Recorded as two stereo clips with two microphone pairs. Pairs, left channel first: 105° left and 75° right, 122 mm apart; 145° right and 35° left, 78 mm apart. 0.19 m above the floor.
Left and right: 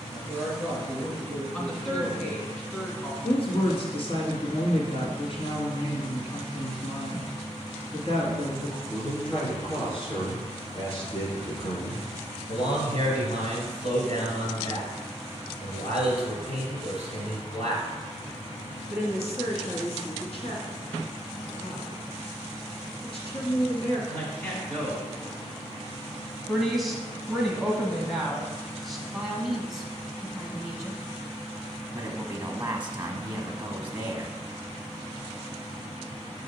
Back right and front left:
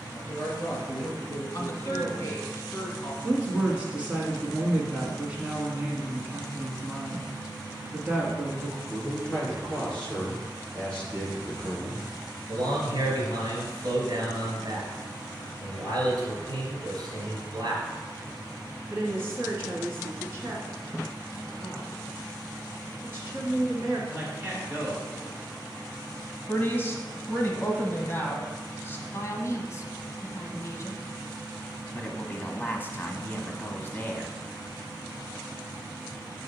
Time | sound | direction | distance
0.1 | a man speaking | 175° right | 1.8 m
1.5 | a woman speaking | straight behind | 1.9 m
3.2 | a woman speaking | 105° left | 1.8 m
8.9 | a man speaking | 145° left | 2 m
12.5 | a man speaking | 60° left | 2 m
18.9 | a woman speaking | 85° left | 1.6 m
24.1 | a man speaking | 60° left | 1.7 m
26.5 | a woman speaking | 165° right | 1.1 m
29.1 | a woman speaking | 160° right | 1.2 m
31.9 | a man speaking | 125° right | 1.0 m